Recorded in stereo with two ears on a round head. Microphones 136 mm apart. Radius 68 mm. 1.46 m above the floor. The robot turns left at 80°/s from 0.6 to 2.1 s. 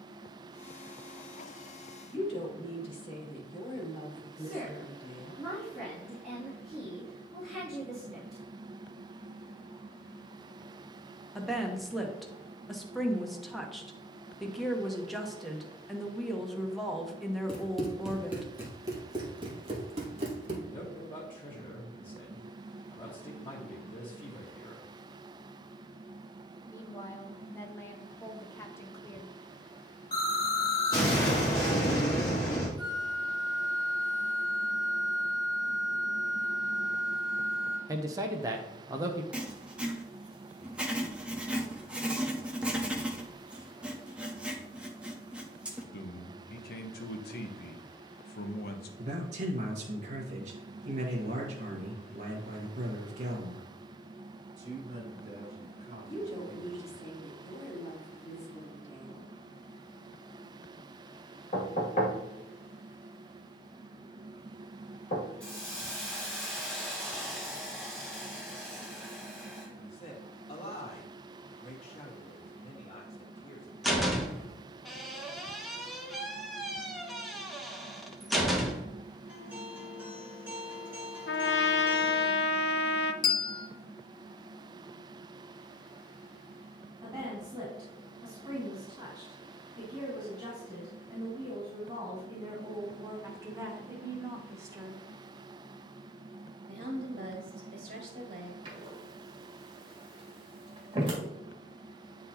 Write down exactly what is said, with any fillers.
You don't mean to say that you're in love with this girl, dear. My friend, M P, will hand you this note. A band slipped, a spring was touched, the gear was adjusted, and the wheels revolve in their old orbit. Note about treasure, he said. About stick my wig, there's fever here. Meanwhile, Ned Land pulled the captain clear. I decided that, although he... About ten miles from Carthage, he met a large army led by the brother of Gallimore. Two hundred thousand copies. You don't need to say that you're in love with this little He said, alive! Great shout, many eyes and tears. Slipped, a spring was touched, the gear was adjusted, and the wheels revolve in their old orbit. After that, it need not be stirred. They hummed and buzzed, they stretched their legs.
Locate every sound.
2.1 s a woman speaking: 40° left (ahead or behind), 2 m
4.4 s a woman speaking: centre (ahead or behind), 2.5 m
11.3 s a woman speaking: centre (ahead or behind), 1.1 m
17.5 s running footsteps: 5° left (ahead or behind), 2.0 m; by 20.6 s 45° right (ahead or behind), 2 m
20.6 s a man speaking: 35° left (ahead or behind), 1.6 m
26.7 s a woman speaking: 15° left (ahead or behind), 1.0 m
30.1 s an explosion: 30° left (ahead or behind), 3 m
32.8 s a flute: centre (ahead or behind), 1.0 m
37.9 s a man speaking: 20° right (ahead or behind), 0.6 m
39.3 s writing: 5° right (ahead or behind), 0.9 m
45.9 s a man speaking: 70° left (ahead or behind), 1.0 m
49.0 s a man speaking: 50° right (ahead or behind), 1.3 m
54.6 s a man speaking: 50° right (ahead or behind), 1.9 m
56.0 s a woman speaking: 20° left (ahead or behind), 3 m
61.5 s knocking: 50° left (ahead or behind), 2.5 m
65.4 s a hiss: 10° left (ahead or behind), 3 m
69.8 s a man speaking: 40° left (ahead or behind), 1.5 m
73.8 s a door slam: centre (ahead or behind), 1.1 m
79.3 s a guitar: 15° right (ahead or behind), 2 m
81.3 s a trumpet: 80° left, 0.5 m
83.2 s a bell: 30° left (ahead or behind), 0.6 m
87.0 s a woman speaking: 20° right (ahead or behind), 3 m
93.2 s a woman speaking: 20° right (ahead or behind), 1.4 m
96.7 s a woman speaking: 50° right (ahead or behind), 2 m
98.7 s a door slam: 35° right (ahead or behind), 2 m